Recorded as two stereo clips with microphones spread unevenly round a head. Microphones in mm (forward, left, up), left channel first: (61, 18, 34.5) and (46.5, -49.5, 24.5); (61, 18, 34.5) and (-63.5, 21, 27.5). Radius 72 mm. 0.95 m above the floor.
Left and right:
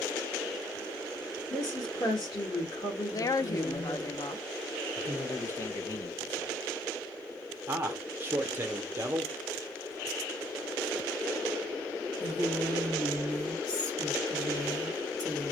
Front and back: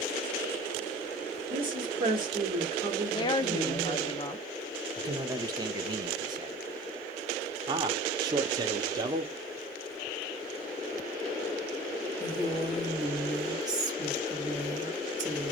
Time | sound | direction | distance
1.5 | a woman speaking | 130° left | 2.5 m
3.1 | a woman speaking | 45° left | 0.7 m
5.0 | a man speaking | 135° left | 0.8 m
7.7 | a man speaking | 140° right | 0.9 m
12.2 | a woman speaking | 120° left | 4.5 m